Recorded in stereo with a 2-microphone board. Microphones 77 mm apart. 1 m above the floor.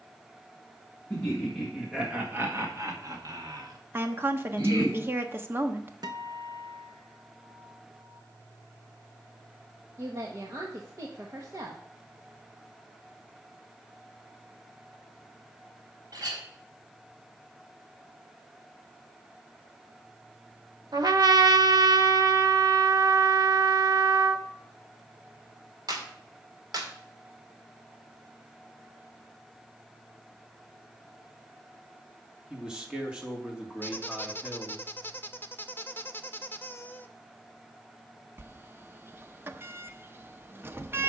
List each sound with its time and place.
1.1 s laughter: 15° left (ahead or behind), 2 m; by 4.9 s 80° right, 4 m
3.9 s a woman speaking: 30° right (ahead or behind), 1.2 m
6.0 s a guitar: 60° right (ahead or behind), 0.9 m
10.0 s a woman speaking: 50° right (ahead or behind), 1.4 m
16.1 s a clink: 70° right (ahead or behind), 3 m
20.9 s a trumpet: 65° right (ahead or behind), 0.9 m
25.9 s a clap: 65° right (ahead or behind), 3 m
32.5 s a man speaking: 10° right (ahead or behind), 2 m
33.8 s a squeak: 25° left (ahead or behind), 0.6 m
38.4 s a sliding door: 30° right (ahead or behind), 0.5 m